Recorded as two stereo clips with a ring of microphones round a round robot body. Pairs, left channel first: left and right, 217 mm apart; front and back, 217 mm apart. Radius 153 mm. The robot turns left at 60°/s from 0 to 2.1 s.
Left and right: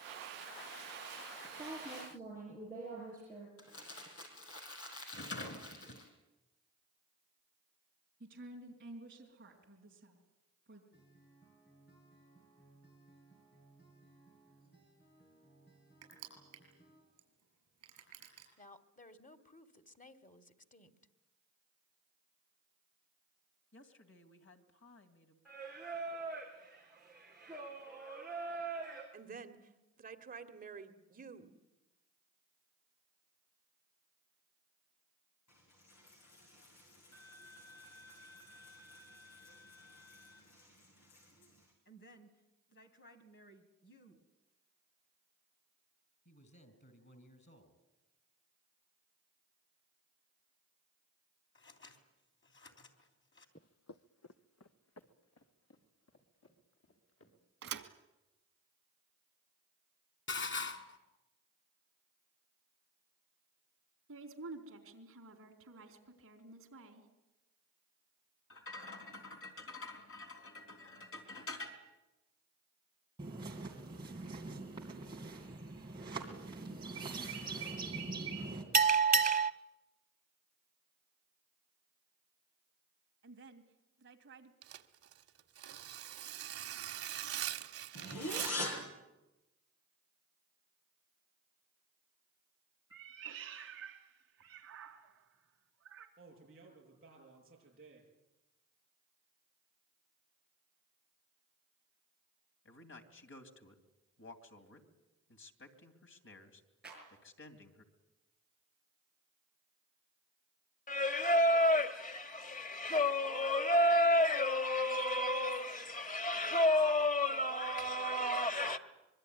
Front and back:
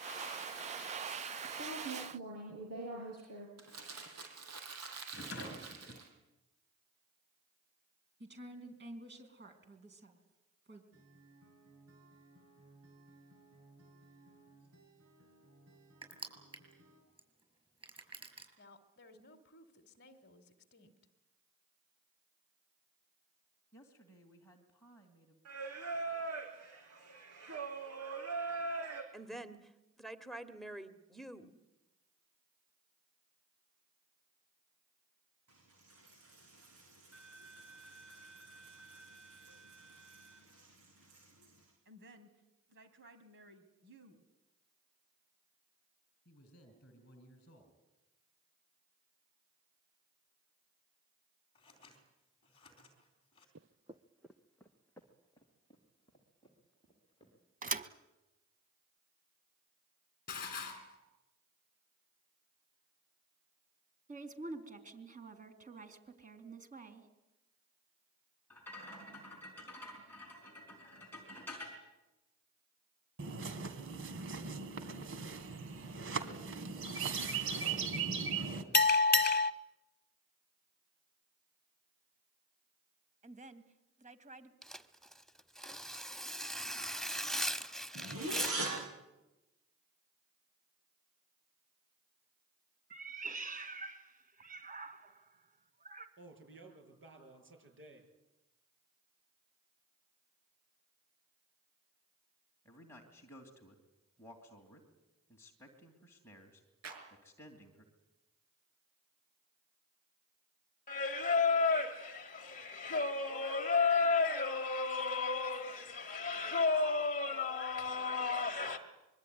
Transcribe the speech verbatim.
Class next morning, we bade our host farewell. He turned in anguish of heart toward the south, for Now, there is no proof that Snaefell is extinct. Yesterday we had pie made of... And then, that I tried to marry you. And then, that I tried to marry you. He was then thirty-one years old. There is one objection, however, to rice prepared in this way. And then, that I tried to... Oh, to be out of the battle on such a day. Every night she goes to it, walks over it, inspecting her snares, extending her...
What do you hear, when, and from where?
1.4 s a woman speaking: 150° right, 6.5 m; by 3.5 s 170° left, 6.5 m
3.6 s crumpling: 140° left, 4 m
5.1 s a rattle: 55° left, 4 m
8.2 s a woman speaking: 150° right, 4 m
10.9 s a guitar: 150° left, 6 m
16.0 s crushing: 115° right, 7.5 m
18.6 s a woman speaking: 40° left, 1.8 m
23.7 s a woman speaking: 80° left, 2.5 m
25.4 s singing: straight behind, 4 m
29.1 s a woman speaking: 90° right, 1.7 m
35.5 s a dropped coin: 130° left, 5.5 m
41.9 s a woman speaking: 135° left, 2.5 m
46.2 s a man speaking: 55° left, 3.5 m
51.5 s scissors: 70° left, 3.5 m
53.5 s footsteps: 145° left, 0.6 m; by 57.3 s 75° left, 6 m
57.6 s a thud: 130° right, 1.4 m
60.3 s dishes clattering: 60° left, 2.5 m
64.1 s a woman speaking: 130° right, 4 m
68.5 s a rattle: 85° left, 4 m
73.2 s a bird: 165° right, 2.5 m
78.7 s a bell: 45° right, 1.1 m
83.2 s a woman speaking: 130° right, 2 m
84.6 s tearing paper: 90° right, 1.3 m
88.0 s a zipper: 130° left, 5 m
92.9 s a cat meowing: 130° right, 2 m
96.2 s a man speaking: 155° right, 7 m
102.7 s a man speaking: 80° left, 3 m
106.8 s a clap: straight behind, 5.5 m
110.9 s singing: 50° left, 1.5 m